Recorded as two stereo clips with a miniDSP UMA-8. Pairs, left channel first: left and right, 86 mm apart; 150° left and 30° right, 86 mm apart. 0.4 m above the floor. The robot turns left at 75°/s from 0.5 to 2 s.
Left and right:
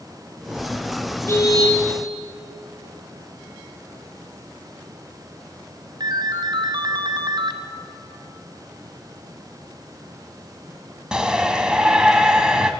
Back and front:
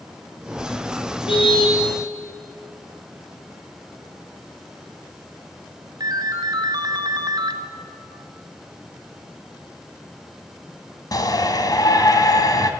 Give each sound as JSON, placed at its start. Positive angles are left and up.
{"t": 1.3, "sound": "a car horn", "azimuth_deg": 155, "distance_m": 4.5}
{"t": 6.0, "sound": "a ringtone", "azimuth_deg": -65, "distance_m": 2.0}
{"t": 11.1, "sound": "a shout", "azimuth_deg": -170, "distance_m": 2.5}